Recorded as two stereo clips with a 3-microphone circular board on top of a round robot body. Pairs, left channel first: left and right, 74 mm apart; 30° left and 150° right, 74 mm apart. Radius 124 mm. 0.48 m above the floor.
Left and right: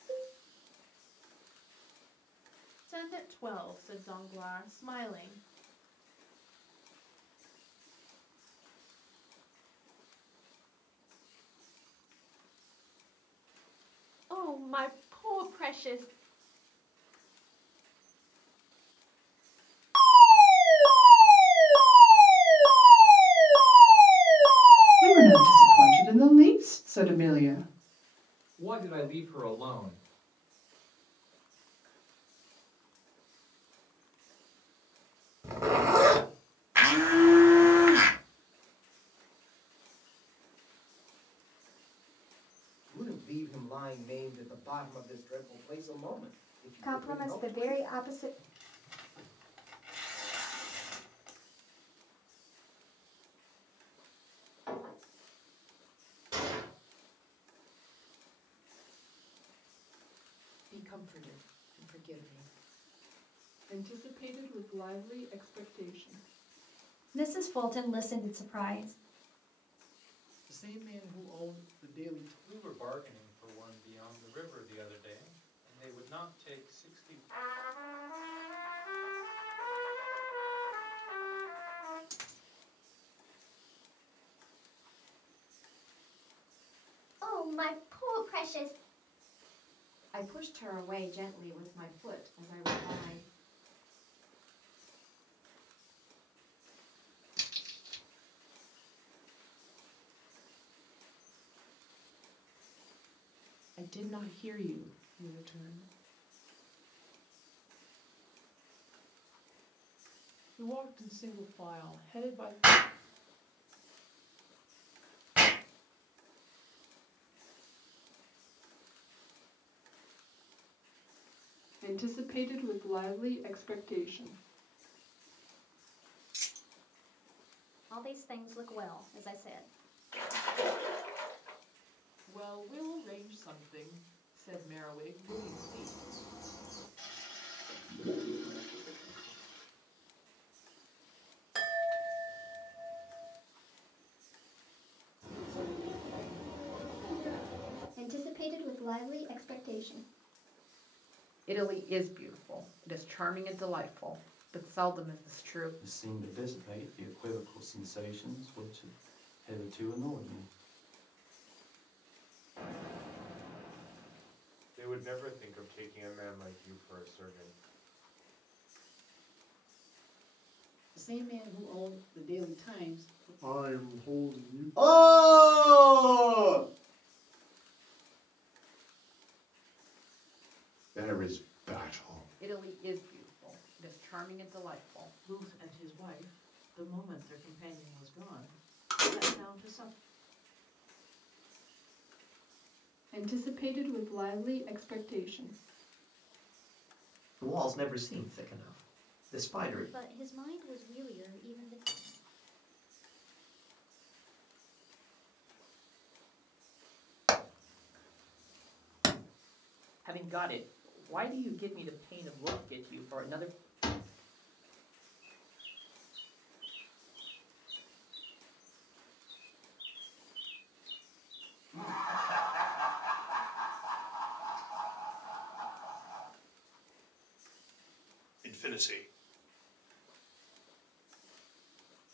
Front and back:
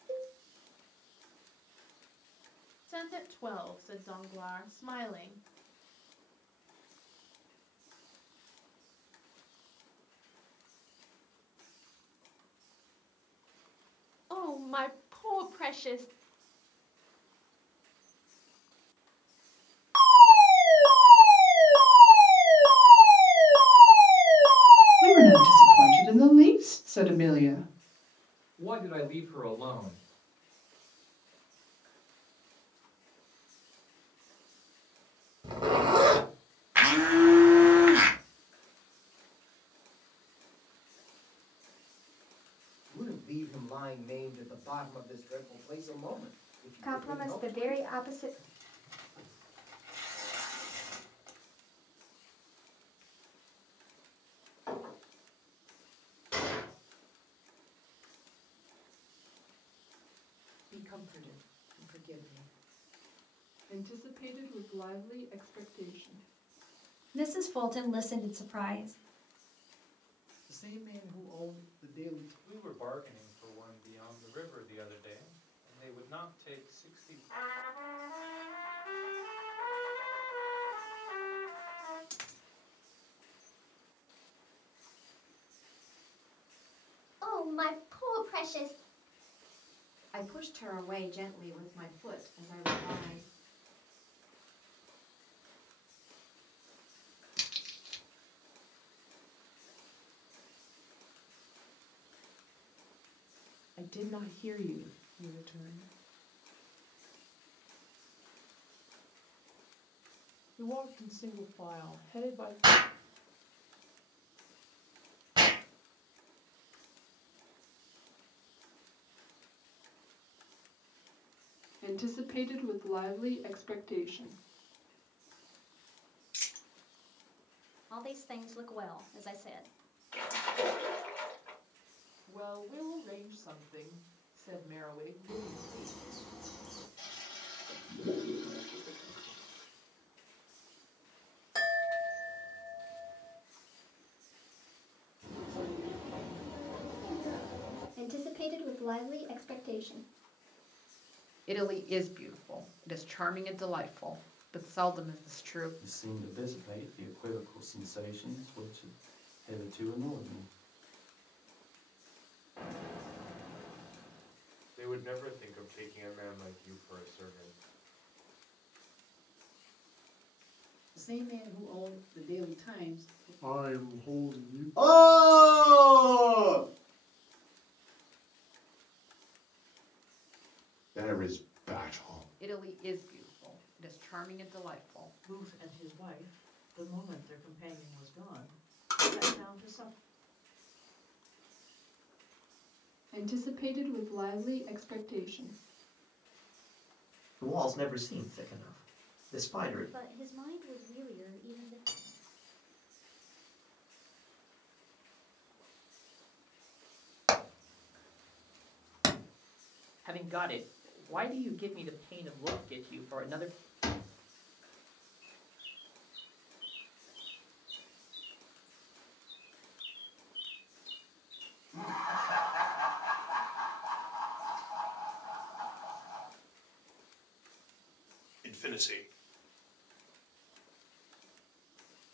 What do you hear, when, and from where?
0.1 s a cowbell: 110° right, 0.7 m
2.9 s a woman speaking: 65° left, 0.7 m
14.3 s a woman speaking: 40° right, 0.7 m
19.9 s a fire alarm: 160° right, 1.6 m
25.0 s a woman speaking: 60° right, 1.5 m
28.6 s a man speaking: 30° right, 1.5 m
35.4 s a zipper: 145° right, 0.6 m
36.8 s a blender: 110° right, 0.8 m
42.9 s a man speaking: 45° left, 1.3 m
46.8 s a woman speaking: 105° left, 0.9 m
48.4 s tearing paper: 160° right, 1.1 m
54.7 s a clink: 10° right, 1.6 m
56.3 s a gunshot: 45° right, 1.2 m
60.7 s a woman speaking: 160° right, 0.9 m
63.7 s a woman speaking: 15° right, 1.6 m
67.1 s a woman speaking: 140° left, 0.9 m
70.5 s a man speaking: 5° left, 0.9 m
72.4 s a man speaking: 5° right, 1.7 m
77.3 s a trumpet: 30° left, 0.9 m
82.1 s a dropped coin: 45° right, 1.0 m
87.2 s a woman speaking: 40° left, 1.2 m
90.1 s a woman speaking: 45° right, 1.3 m
92.7 s a squeak: 80° right, 0.6 m
97.4 s a crack: 60° right, 1.7 m
103.8 s a woman speaking: straight ahead, 0.7 m
110.6 s a woman speaking: 20° left, 0.8 m
112.6 s an explosion: 165° right, 0.8 m
121.8 s a woman speaking: 50° left, 1.0 m
126.3 s a dropped coin: 35° right, 0.6 m
127.9 s a woman speaking: 100° left, 0.7 m
130.1 s a splash: 70° left, 1.0 m
132.3 s a woman speaking: 160° right, 1.3 m
135.3 s a bird: 110° left, 0.9 m
137.0 s a toilet flushing: 15° left, 1.0 m
141.6 s a chime: straight ahead, 1.2 m
145.2 s footsteps: 145° right, 0.8 m; by 147.9 s 5° right, 1.5 m
148.0 s a woman speaking: 75° right, 1.3 m
151.5 s a woman speaking: 50° right, 0.8 m
155.8 s a man speaking: 5° left, 1.7 m
162.6 s an explosion: 35° right, 1.5 m
164.8 s a man speaking: 10° right, 1.6 m
170.9 s a man speaking: 10° left, 1.8 m
173.4 s a man speaking: 65° right, 0.8 m
174.8 s a shout: 5° right, 1.3 m
180.9 s a man speaking: 35° right, 1.5 m
182.4 s a woman speaking: 40° right, 0.8 m
185.2 s a woman speaking: 5° left, 1.9 m
188.9 s tape being pulled: straight ahead, 0.9 m
193.1 s a woman speaking: 155° right, 1.0 m
197.4 s a man speaking: 5° right, 1.9 m
199.9 s a woman speaking: 175° right, 0.7 m
201.9 s cutlery clinking: straight behind, 0.8 m
207.3 s hammering: 120° right, 0.7 m
210.1 s a man speaking: 100° right, 0.8 m
212.5 s an alarm clock: 70° left, 0.7 m
215.2 s a bird: 35° right, 1.3 m
221.7 s laughter: 55° left, 1.2 m
228.4 s a man speaking: 55° left, 1.0 m